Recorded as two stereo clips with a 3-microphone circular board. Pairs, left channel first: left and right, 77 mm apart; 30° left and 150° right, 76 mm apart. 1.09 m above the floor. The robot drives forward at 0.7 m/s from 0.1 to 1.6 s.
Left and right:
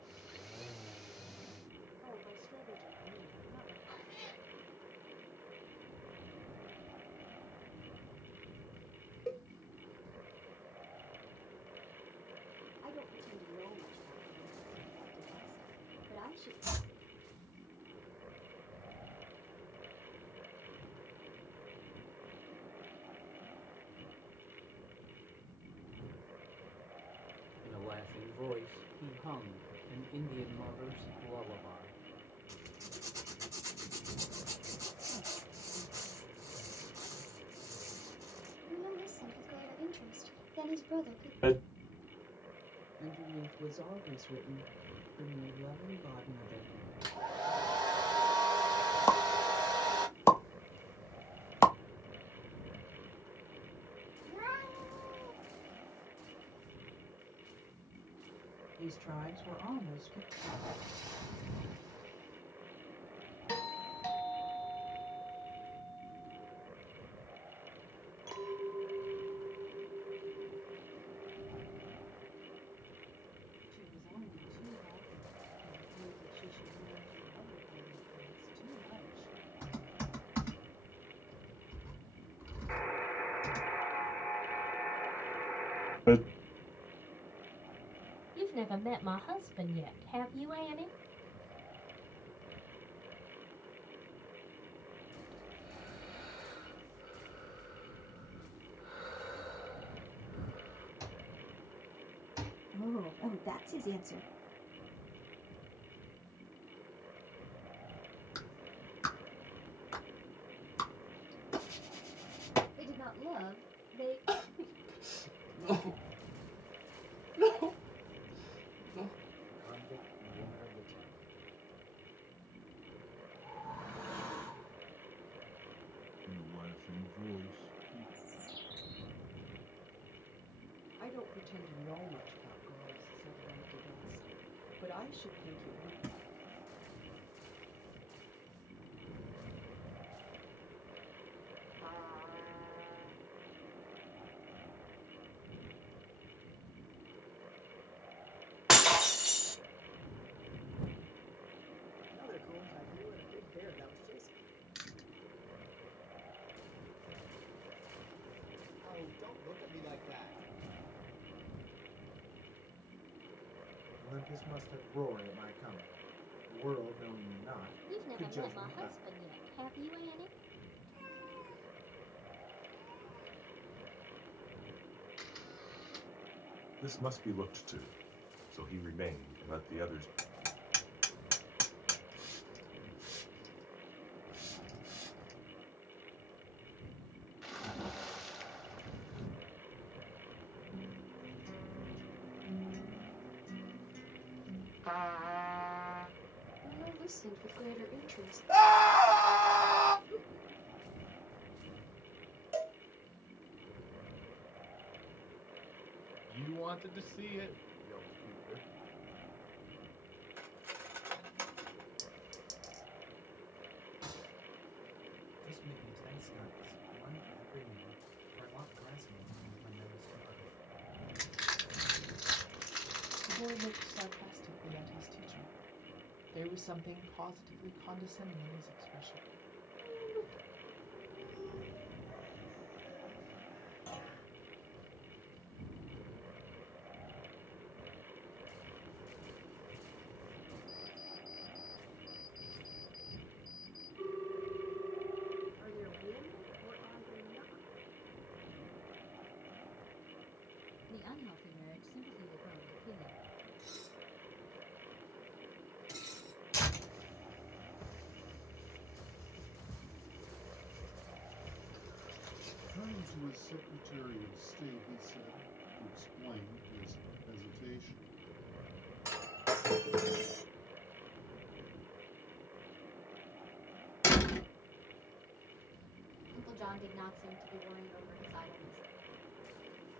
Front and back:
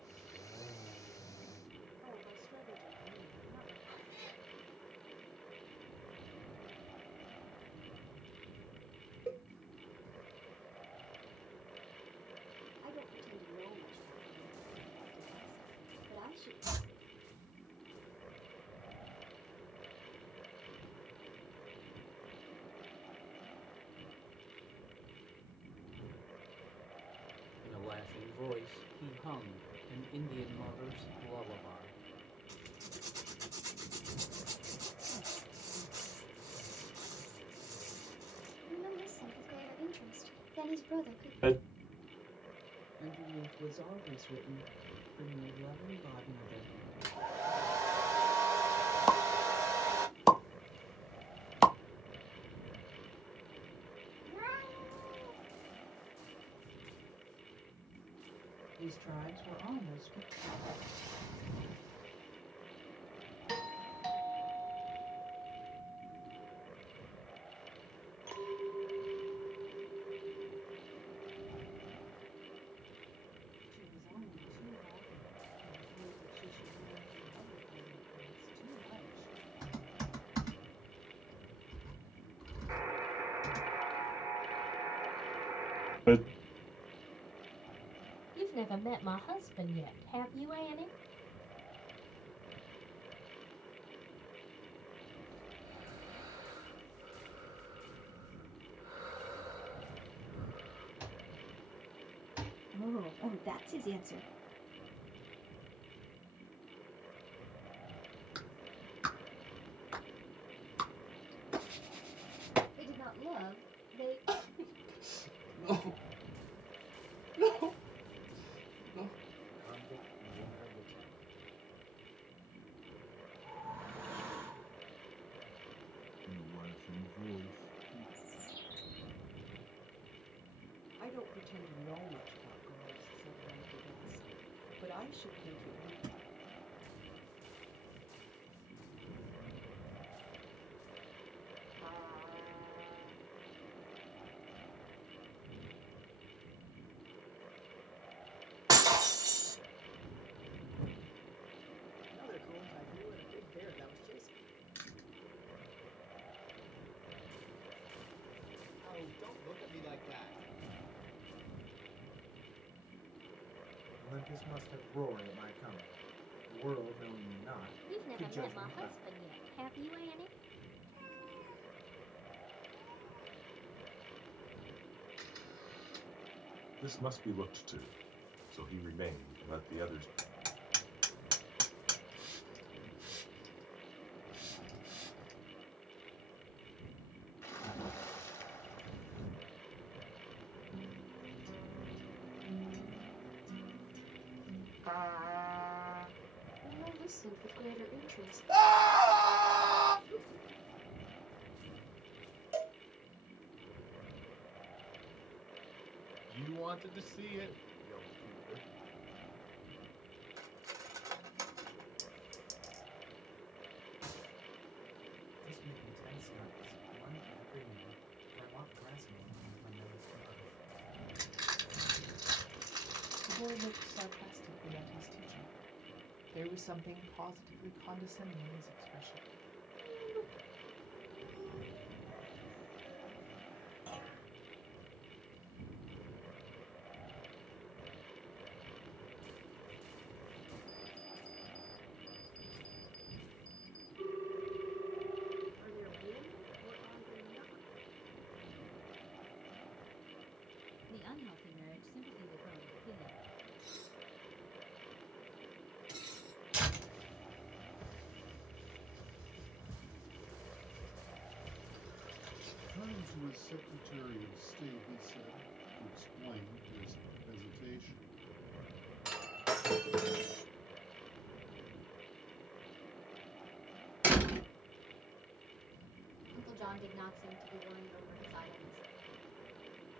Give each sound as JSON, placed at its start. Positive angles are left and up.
{"t": 2.0, "sound": "a woman speaking", "azimuth_deg": -165, "distance_m": 1.5}
{"t": 3.9, "sound": "a cat meowing", "azimuth_deg": 165, "distance_m": 1.6}
{"t": 9.3, "sound": "a cowbell", "azimuth_deg": 165, "distance_m": 0.7}
{"t": 12.8, "sound": "a woman speaking", "azimuth_deg": -150, "distance_m": 1.4}
{"t": 16.6, "sound": "chopping", "azimuth_deg": -135, "distance_m": 1.1}
{"t": 27.6, "sound": "a man speaking", "azimuth_deg": -65, "distance_m": 0.7}
{"t": 32.5, "sound": "a zipper", "azimuth_deg": -125, "distance_m": 1.5}
{"t": 38.7, "sound": "a woman speaking", "azimuth_deg": -90, "distance_m": 1.0}
{"t": 41.4, "sound": "hammering", "azimuth_deg": 140, "distance_m": 1.0}
{"t": 43.0, "sound": "a woman speaking", "azimuth_deg": -130, "distance_m": 1.3}
{"t": 47.0, "sound": "a hair dryer", "azimuth_deg": -100, "distance_m": 0.8}
{"t": 49.1, "sound": "a pop", "azimuth_deg": 115, "distance_m": 0.6}
{"t": 54.3, "sound": "a cat meowing", "azimuth_deg": -120, "distance_m": 1.1}
{"t": 58.8, "sound": "a woman speaking", "azimuth_deg": -155, "distance_m": 2.0}
{"t": 60.3, "sound": "a splash", "azimuth_deg": -115, "distance_m": 1.5}
{"t": 63.5, "sound": "a doorbell", "azimuth_deg": 120, "distance_m": 0.9}
{"t": 68.3, "sound": "a clink", "azimuth_deg": -95, "distance_m": 0.6}
{"t": 73.7, "sound": "a woman speaking", "azimuth_deg": 170, "distance_m": 1.8}
{"t": 79.6, "sound": "typing on a keyboard", "azimuth_deg": -140, "distance_m": 1.6}
{"t": 82.7, "sound": "a buzzer", "azimuth_deg": 170, "distance_m": 0.9}
{"t": 86.1, "sound": "hammering", "azimuth_deg": 105, "distance_m": 0.5}
{"t": 88.3, "sound": "a woman speaking", "azimuth_deg": -15, "distance_m": 0.6}
{"t": 95.2, "sound": "breathing", "azimuth_deg": -175, "distance_m": 1.9}
{"t": 101.0, "sound": "an alarm clock", "azimuth_deg": -90, "distance_m": 1.1}
{"t": 102.7, "sound": "a woman speaking", "azimuth_deg": 135, "distance_m": 1.2}
{"t": 108.3, "sound": "a clap", "azimuth_deg": 135, "distance_m": 1.3}
{"t": 112.8, "sound": "a woman speaking", "azimuth_deg": -125, "distance_m": 1.0}
{"t": 114.3, "sound": "crying", "azimuth_deg": -150, "distance_m": 2.0}
{"t": 119.5, "sound": "a man speaking", "azimuth_deg": -135, "distance_m": 1.5}
{"t": 123.3, "sound": "a whoosh", "azimuth_deg": 155, "distance_m": 1.9}
{"t": 126.3, "sound": "a man speaking", "azimuth_deg": -5, "distance_m": 0.9}
{"t": 128.2, "sound": "a bird", "azimuth_deg": -110, "distance_m": 1.8}
{"t": 131.0, "sound": "a woman speaking", "azimuth_deg": 140, "distance_m": 0.8}
{"t": 136.0, "sound": "a thud", "azimuth_deg": -150, "distance_m": 0.8}
{"t": 141.8, "sound": "a trumpet", "azimuth_deg": -125, "distance_m": 0.6}
{"t": 148.7, "sound": "breaking glass", "azimuth_deg": -175, "distance_m": 0.5}
{"t": 152.1, "sound": "a man speaking", "azimuth_deg": -75, "distance_m": 0.6}
{"t": 154.8, "sound": "chewing", "azimuth_deg": -10, "distance_m": 0.5}
{"t": 158.8, "sound": "a man speaking", "azimuth_deg": -55, "distance_m": 0.6}
{"t": 164.0, "sound": "a man speaking", "azimuth_deg": -90, "distance_m": 1.0}
{"t": 167.9, "sound": "a woman speaking", "azimuth_deg": -75, "distance_m": 0.6}
{"t": 170.8, "sound": "a cat meowing", "azimuth_deg": -170, "distance_m": 2.0}
{"t": 175.2, "sound": "a camera shutter", "azimuth_deg": -175, "distance_m": 2.5}
{"t": 176.8, "sound": "a man speaking", "azimuth_deg": -145, "distance_m": 1.0}
{"t": 180.2, "sound": "hammering", "azimuth_deg": -150, "distance_m": 1.1}
{"t": 182.1, "sound": "a hiss", "azimuth_deg": -105, "distance_m": 0.9}
{"t": 187.4, "sound": "a splash", "azimuth_deg": -5, "distance_m": 0.6}
{"t": 190.7, "sound": "a guitar", "azimuth_deg": -160, "distance_m": 2.0}
{"t": 194.8, "sound": "a trumpet", "azimuth_deg": -165, "distance_m": 0.5}
{"t": 196.6, "sound": "a woman speaking", "azimuth_deg": 175, "distance_m": 1.8}
{"t": 198.5, "sound": "a scream", "azimuth_deg": -150, "distance_m": 1.9}
{"t": 200.1, "sound": "laughter", "azimuth_deg": 150, "distance_m": 0.7}
{"t": 202.5, "sound": "a cowbell", "azimuth_deg": -120, "distance_m": 0.6}
{"t": 206.3, "sound": "a man speaking", "azimuth_deg": 135, "distance_m": 0.5}
{"t": 210.4, "sound": "cutlery clinking", "azimuth_deg": -140, "distance_m": 0.5}
{"t": 212.0, "sound": "a clink", "azimuth_deg": -100, "distance_m": 0.7}
{"t": 214.0, "sound": "a gunshot", "azimuth_deg": -100, "distance_m": 0.9}
{"t": 215.4, "sound": "a man speaking", "azimuth_deg": -105, "distance_m": 1.8}
{"t": 221.2, "sound": "crushing", "azimuth_deg": -170, "distance_m": 2.5}
{"t": 223.3, "sound": "a woman speaking", "azimuth_deg": -95, "distance_m": 1.1}
{"t": 229.8, "sound": "laughter", "azimuth_deg": 150, "distance_m": 0.9}
{"t": 233.9, "sound": "a clunk", "azimuth_deg": 145, "distance_m": 0.9}
{"t": 240.7, "sound": "an alarm clock", "azimuth_deg": -115, "distance_m": 1.6}
{"t": 244.0, "sound": "a ringtone", "azimuth_deg": -115, "distance_m": 1.6}
{"t": 245.6, "sound": "a woman speaking", "azimuth_deg": 180, "distance_m": 0.9}
{"t": 250.9, "sound": "a woman speaking", "azimuth_deg": 120, "distance_m": 1.0}
{"t": 253.6, "sound": "dishes clattering", "azimuth_deg": -130, "distance_m": 1.2}
{"t": 256.5, "sound": "tearing paper", "azimuth_deg": 135, "distance_m": 1.6}
{"t": 262.7, "sound": "a man speaking", "azimuth_deg": 140, "distance_m": 1.6}
{"t": 269.1, "sound": "breaking glass", "azimuth_deg": -75, "distance_m": 0.7}
{"t": 274.0, "sound": "a door slam", "azimuth_deg": 145, "distance_m": 1.1}
{"t": 276.4, "sound": "a woman speaking", "azimuth_deg": -160, "distance_m": 1.9}